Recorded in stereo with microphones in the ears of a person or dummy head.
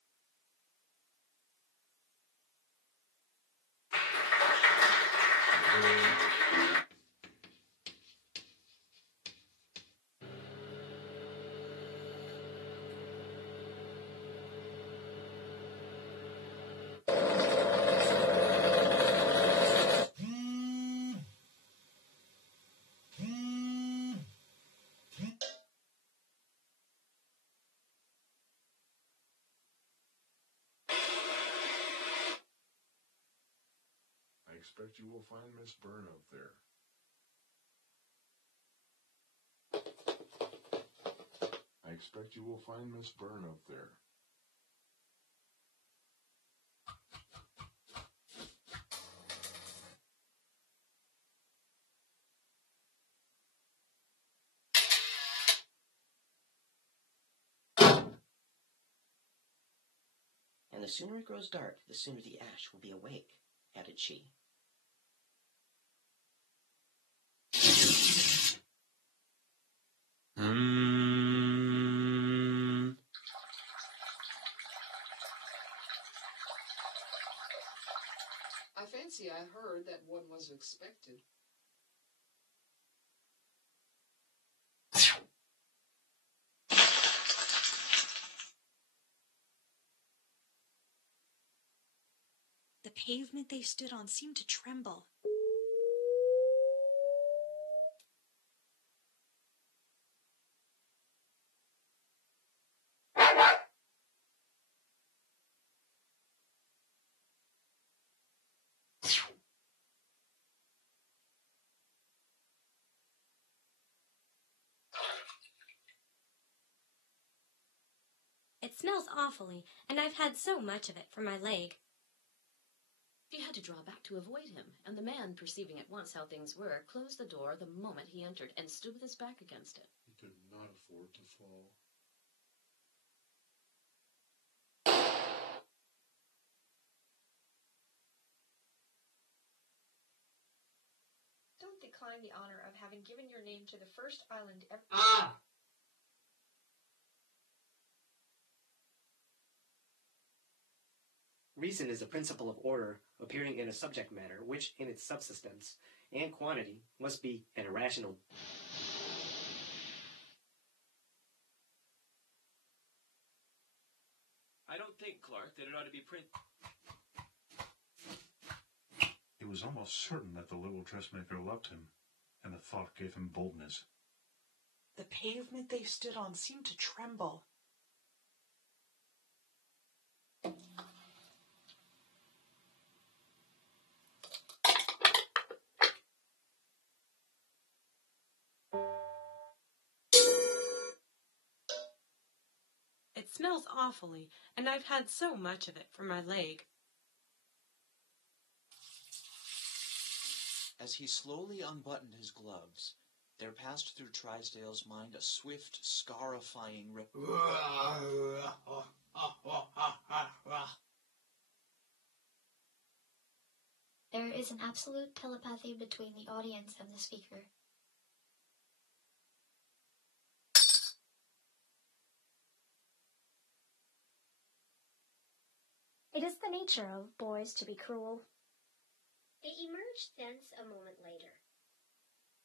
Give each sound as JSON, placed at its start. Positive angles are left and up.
{"t": 3.9, "sound": "a clap", "side_deg": 75, "distance_m": 3.0}
{"t": 6.9, "sound": "writing", "side_deg": 40, "distance_m": 2.5}
{"t": 10.2, "sound": "a microwave", "side_deg": 35, "distance_m": 2.5}
{"t": 17.1, "sound": "a drill", "side_deg": 10, "distance_m": 0.5}
{"t": 20.1, "sound": "a phone buzzing", "side_deg": -55, "distance_m": 1.6}
{"t": 25.4, "sound": "a cowbell", "side_deg": -35, "distance_m": 0.9}
{"t": 30.9, "sound": "a drawer", "side_deg": 45, "distance_m": 1.2}
{"t": 34.5, "sound": "a man speaking", "side_deg": -65, "distance_m": 1.7}
{"t": 39.7, "sound": "running footsteps", "side_deg": 40, "distance_m": 1.8}
{"t": 41.8, "sound": "a man speaking", "side_deg": -20, "distance_m": 1.7}
{"t": 46.9, "sound": "a whoosh", "side_deg": 55, "distance_m": 3.0}
{"t": 48.9, "sound": "a dropped coin", "side_deg": 45, "distance_m": 2.5}
{"t": 54.7, "sound": "a camera shutter", "side_deg": 75, "distance_m": 2.5}
{"t": 57.8, "sound": "a door slam", "side_deg": 25, "distance_m": 1.3}
{"t": 60.7, "sound": "a man speaking", "side_deg": -30, "distance_m": 1.1}
{"t": 67.5, "sound": "tearing paper", "side_deg": 40, "distance_m": 2.0}
{"t": 70.4, "sound": "singing", "side_deg": -70, "distance_m": 0.7}
{"t": 73.1, "sound": "a running tap", "side_deg": -25, "distance_m": 0.8}
{"t": 78.8, "sound": "a woman speaking", "side_deg": 45, "distance_m": 3.0}
{"t": 84.9, "sound": "a gunshot", "side_deg": 70, "distance_m": 2.5}
{"t": 86.7, "sound": "crumpling", "side_deg": 20, "distance_m": 0.9}
{"t": 92.8, "sound": "a woman speaking", "side_deg": 50, "distance_m": 0.6}
{"t": 95.2, "sound": "an explosion", "side_deg": 55, "distance_m": 0.9}
{"t": 98.0, "sound": "a ringtone", "side_deg": 40, "distance_m": 3.0}
{"t": 103.2, "sound": "a dog barking", "side_deg": 15, "distance_m": 1.0}
{"t": 109.0, "sound": "a gunshot", "side_deg": 65, "distance_m": 2.5}
{"t": 114.9, "sound": "a splash", "side_deg": 65, "distance_m": 2.5}
{"t": 118.6, "sound": "a woman speaking", "side_deg": 65, "distance_m": 0.7}
{"t": 123.3, "sound": "a woman speaking", "side_deg": 75, "distance_m": 1.0}
{"t": 130.1, "sound": "a man speaking", "side_deg": 40, "distance_m": 3.0}
{"t": 134.9, "sound": "a clap", "side_deg": -45, "distance_m": 0.6}
{"t": 141.6, "sound": "a woman speaking", "side_deg": 20, "distance_m": 1.9}
{"t": 144.9, "sound": "a scream", "side_deg": -65, "distance_m": 1.8}
{"t": 151.6, "sound": "a man speaking", "side_deg": -50, "distance_m": 1.4}
{"t": 158.3, "sound": "an explosion", "side_deg": 35, "distance_m": 0.9}
{"t": 164.7, "sound": "a man speaking", "side_deg": 80, "distance_m": 1.5}
{"t": 166.3, "sound": "a whoosh", "side_deg": -50, "distance_m": 0.7}
{"t": 169.4, "sound": "a man speaking", "side_deg": 75, "distance_m": 2.0}
{"t": 175.0, "sound": "a woman speaking", "side_deg": -10, "distance_m": 1.3}
{"t": 180.4, "sound": "dripping", "side_deg": -40, "distance_m": 0.9}
{"t": 184.6, "sound": "crushing", "side_deg": 10, "distance_m": 1.7}
{"t": 188.7, "sound": "a bell", "side_deg": -60, "distance_m": 1.2}
{"t": 190.1, "sound": "a chime", "side_deg": 15, "distance_m": 1.7}
{"t": 191.7, "sound": "a cowbell", "side_deg": -20, "distance_m": 0.9}
{"t": 193.2, "sound": "a woman speaking", "side_deg": 75, "distance_m": 0.9}
{"t": 198.7, "sound": "a running tap", "side_deg": -70, "distance_m": 1.7}
{"t": 200.8, "sound": "a man speaking", "side_deg": 25, "distance_m": 1.0}
{"t": 207.1, "sound": "laughter", "side_deg": -80, "distance_m": 1.3}
{"t": 214.1, "sound": "a woman speaking", "side_deg": 30, "distance_m": 2.0}
{"t": 220.6, "sound": "breaking glass", "side_deg": 75, "distance_m": 3.5}
{"t": 226.1, "sound": "a woman speaking", "side_deg": 15, "distance_m": 0.8}
{"t": 229.4, "sound": "a woman speaking", "side_deg": 45, "distance_m": 2.5}